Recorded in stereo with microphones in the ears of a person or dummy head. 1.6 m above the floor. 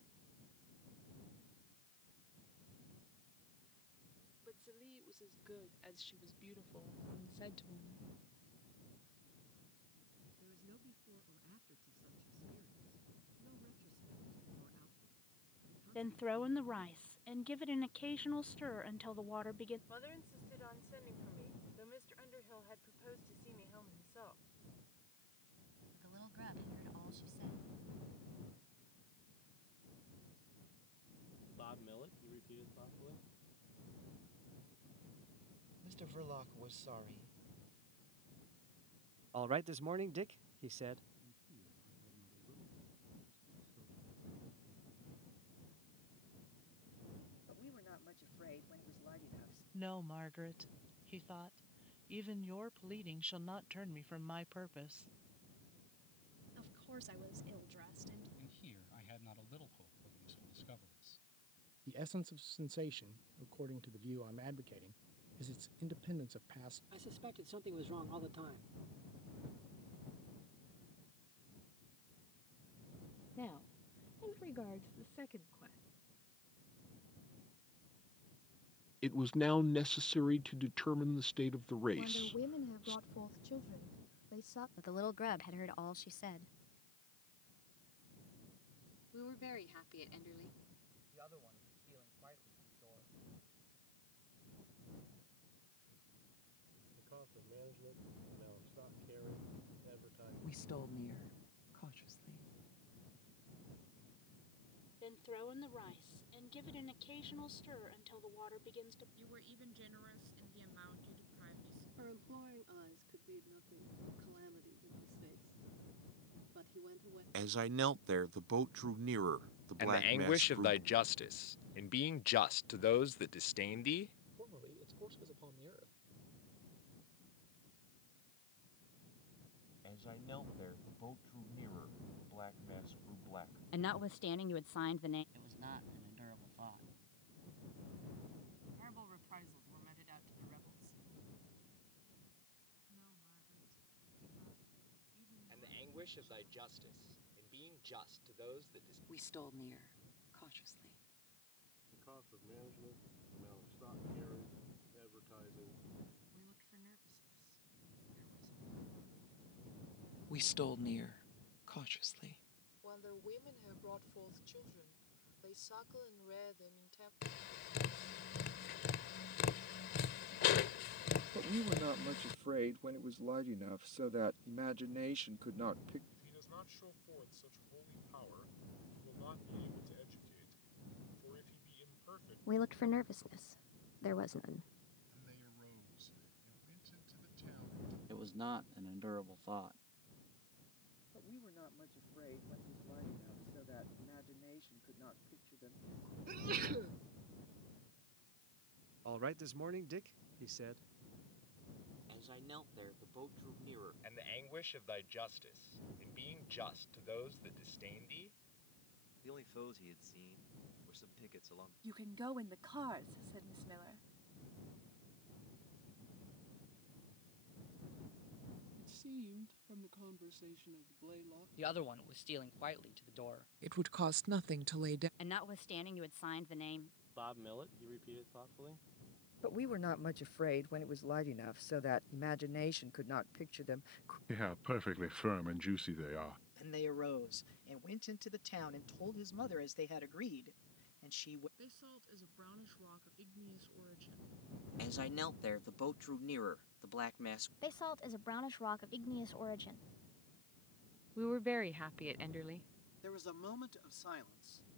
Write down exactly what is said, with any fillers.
But Celie was as good as she was beautiful, and said to him, "There is no before or after to such experience, no retrospect nor outlook." Then throw in the rice, and give it an occasional stir until the water begins. Mother insisted on sending for me, though Mister Underhill had proposed to see me home himself. The little grub heard all she said. Bob Millet, he repeated thoughtfully. Mister Verloc was sorry. All right this morning, Dick, he said. But we were not much afraid when he was lighting us. No, Margaret, he thought. Even your pleading shall not turn me from my purpose. Of course I was ill-dressed, and... And here I had not a little hope of useful discoveries. The essence of sensation, according to the view I'm advocating, is its independence of past... I suspected something was wrong all the time. Now, in regard to the second quest. It was now necessary to determine the state of the race. When the women have brought forth children, they suck. But the little grub had heard all she said. We were very happy at Enderley. The other one was stealing quietly from shore. The cost of management, the amount of stock carried, advertising. We stole near, cautiously. Then throw in the rice, and give it an occasional stir until the water begins to... You were even generous in the amount you deprived us. Her imploring eyes could read nothing but calamity in his face. But he went away. As I knelt there, the boat drew nearer. The and black the anguish of thy justice, in being just to those that disdain thee. Formerly, its course was upon the earth. As I knelt there, the boat drew nearer. The black mass grew black. And notwithstanding you had signed the name, it was not an endurable thought. Horrible reprisals were meted out to the rebels. No, Margaret, he thought, even... And the anguish of thy justice, in being just to those that... Dis we stole near, cautiously. The cost of management, the amount of stock carried, advertising. We looked for nervousness. There was none. We stole near, cautiously. When the women have brought forth children, they suckle and rear them in temples. But we were not much afraid when it was light enough so that imagination could not pick. If he does not show forth such holy power, he will not be able to educate. For if he be imperfect... We looked for nervousness. There was none. And they arose and went into the town. It was not an endurable thought. But we were not much afraid when it was light enough so that imagination could not picture them. All right this morning, Dick, he said. As I knelt there, the boat drew nearer. And the anguish of thy justice, in being just to those that disdain thee. The only foes he had seen were some pickets along. You can go in the cars, said Miss Miller. Seemed, from the conversation of the Blaylock, the other one was stealing quietly to the door. It would cost nothing to lay down. And notwithstanding you had signed the name... Bob Millet, he repeated thoughtfully. But we were not much afraid when it was light enough so that imagination could not picture them. How perfectly firm and juicy they are. And they arose and went into the town and told his mother as they had agreed. And she w Basalt is a brownish rock of igneous origin. As I knelt there, the boat drew nearer. The black mass... Basalt is a brownish rock of igneous origin. We were very happy at Enderley. There was a moment of silence.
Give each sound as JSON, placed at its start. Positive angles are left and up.
{"t": 4.4, "sound": "a woman speaking", "side_deg": -10}
{"t": 10.4, "sound": "a man speaking", "side_deg": -50}
{"t": 15.9, "sound": "a woman speaking", "side_deg": 5}
{"t": 19.9, "sound": "a woman speaking", "side_deg": 10}
{"t": 25.9, "sound": "a woman speaking", "side_deg": -85}
{"t": 31.6, "sound": "a man speaking", "side_deg": 40}
{"t": 35.8, "sound": "a man speaking", "side_deg": -40}
{"t": 39.3, "sound": "a man speaking", "side_deg": -35}
{"t": 41.2, "sound": "a man speaking", "side_deg": -40}
{"t": 47.5, "sound": "a woman speaking", "side_deg": 65}
{"t": 49.7, "sound": "a woman speaking", "side_deg": -5}
{"t": 56.6, "sound": "a woman speaking", "side_deg": -65}
{"t": 58.4, "sound": "a man speaking", "side_deg": 40}
{"t": 61.9, "sound": "a man speaking", "side_deg": -25}
{"t": 66.9, "sound": "a man speaking", "side_deg": -35}
{"t": 73.4, "sound": "a woman speaking", "side_deg": 10}
{"t": 79.0, "sound": "a man speaking", "side_deg": 0}
{"t": 82.0, "sound": "a woman speaking", "side_deg": 60}
{"t": 84.8, "sound": "a woman speaking", "side_deg": 45}
{"t": 89.1, "sound": "a woman speaking", "side_deg": 80}
{"t": 91.1, "sound": "a man speaking", "side_deg": -15}
{"t": 97.0, "sound": "a man speaking", "side_deg": -55}
{"t": 100.4, "sound": "a woman speaking", "side_deg": 45}
{"t": 105.0, "sound": "a woman speaking", "side_deg": 30}
{"t": 109.2, "sound": "a woman speaking", "side_deg": -70}
{"t": 112.0, "sound": "a woman speaking", "side_deg": -60}
{"t": 117.3, "sound": "a man speaking", "side_deg": -65}
{"t": 119.8, "sound": "a man speaking", "side_deg": 50}
{"t": 124.4, "sound": "a man speaking", "side_deg": -30}
{"t": 129.8, "sound": "a man speaking", "side_deg": 25}
{"t": 133.7, "sound": "a woman speaking", "side_deg": 65}
{"t": 135.3, "sound": "a man speaking", "side_deg": -50}
{"t": 138.8, "sound": "a woman speaking", "side_deg": -45}
{"t": 142.9, "sound": "a woman speaking", "side_deg": -90}
{"t": 145.5, "sound": "a man speaking", "side_deg": -25}
{"t": 149.1, "sound": "a woman speaking", "side_deg": 15}
{"t": 151.9, "sound": "a man speaking", "side_deg": -10}
{"t": 156.3, "sound": "a woman speaking", "side_deg": -60}
{"t": 160.3, "sound": "a woman speaking", "side_deg": 50}
{"t": 162.8, "sound": "a woman speaking", "side_deg": 75}
{"t": 167.2, "sound": "tapping", "side_deg": 50}
{"t": 171.3, "sound": "a woman speaking", "side_deg": -40}
{"t": 176.1, "sound": "a man speaking", "side_deg": 85}
{"t": 182.5, "sound": "a woman speaking", "side_deg": 65}
{"t": 185.1, "sound": "a man speaking", "side_deg": -75}
{"t": 188.1, "sound": "a man speaking", "side_deg": -30}
{"t": 191.1, "sound": "a woman speaking", "side_deg": 25}
{"t": 196.3, "sound": "a sneeze", "side_deg": -50}
{"t": 199.1, "sound": "a man speaking", "side_deg": -65}
{"t": 202.1, "sound": "a man speaking", "side_deg": -30}
{"t": 204.0, "sound": "a man speaking", "side_deg": 15}
{"t": 209.2, "sound": "a man speaking", "side_deg": 55}
{"t": 211.8, "sound": "a woman speaking", "side_deg": -25}
{"t": 218.8, "sound": "a woman speaking", "side_deg": -45}
{"t": 221.6, "sound": "a man speaking", "side_deg": 40}
{"t": 223.6, "sound": "a woman speaking", "side_deg": -50}
{"t": 225.2, "sound": "a woman speaking", "side_deg": 35}
{"t": 227.2, "sound": "a man speaking", "side_deg": -10}
{"t": 229.4, "sound": "a woman speaking", "side_deg": 50}
{"t": 234.3, "sound": "a man speaking", "side_deg": -5}
{"t": 236.6, "sound": "a man speaking", "side_deg": 75}
{"t": 241.6, "sound": "a woman speaking", "side_deg": -80}
{"t": 244.8, "sound": "a man speaking", "side_deg": 80}
{"t": 247.6, "sound": "a woman speaking", "side_deg": 20}
{"t": 251.2, "sound": "a woman speaking", "side_deg": -10}
{"t": 253.0, "sound": "a man speaking", "side_deg": 75}